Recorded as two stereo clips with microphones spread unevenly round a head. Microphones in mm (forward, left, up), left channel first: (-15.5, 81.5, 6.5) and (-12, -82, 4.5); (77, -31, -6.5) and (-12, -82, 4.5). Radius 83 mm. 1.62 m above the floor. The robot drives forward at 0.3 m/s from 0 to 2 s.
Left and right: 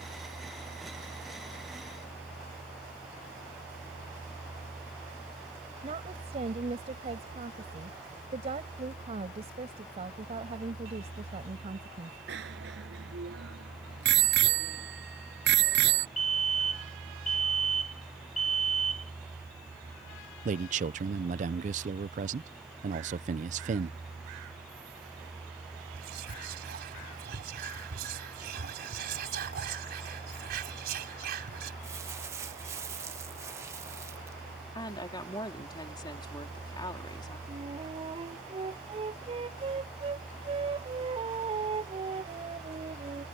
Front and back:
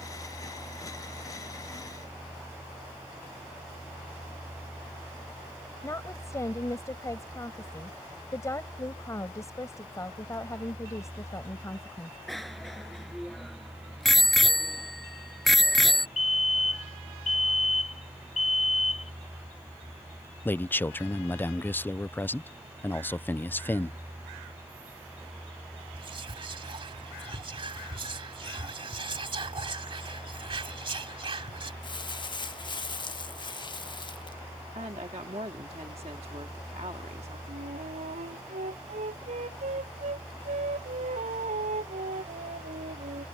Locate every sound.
5.8 s a woman speaking: 35° right
12.3 s a bicycle bell: 60° right
16.2 s a fire alarm: 40° left
20.4 s a man speaking: 45° right
25.9 s whispering: 120° right
31.8 s crumpling: 15° right
34.8 s a woman speaking: 155° left
37.5 s a flute: 150° right